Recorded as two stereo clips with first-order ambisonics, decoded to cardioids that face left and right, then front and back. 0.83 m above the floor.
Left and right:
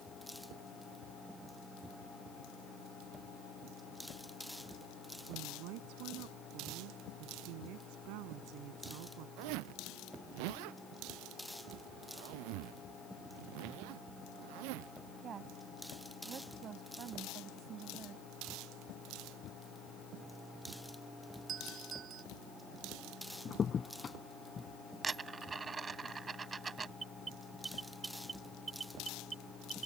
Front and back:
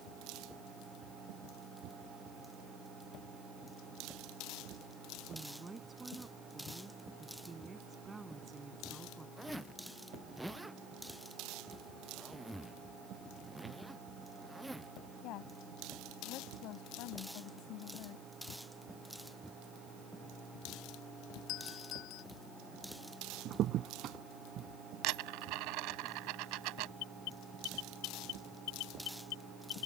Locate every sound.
5.3 s a woman speaking: 100° right
9.4 s a zipper: 95° right
15.2 s a woman speaking: 35° right
21.5 s a doorbell: 30° right
23.4 s a crack: 150° left
25.0 s a dropped coin: 165° right
27.0 s an alarm: 15° right